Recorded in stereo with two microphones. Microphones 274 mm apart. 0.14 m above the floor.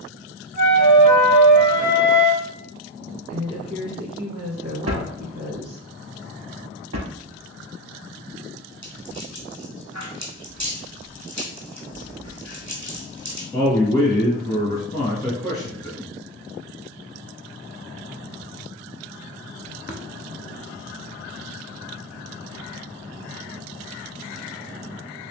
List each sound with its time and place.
0.5 s a flute: 15° left (ahead or behind), 1.5 m
3.3 s a woman speaking: 20° right (ahead or behind), 1.6 m
4.9 s a drawer: 65° right (ahead or behind), 0.8 m
8.8 s a rattle: 80° right, 1.7 m
13.5 s a man speaking: 15° left (ahead or behind), 1.8 m
19.9 s tapping: 45° left (ahead or behind), 0.6 m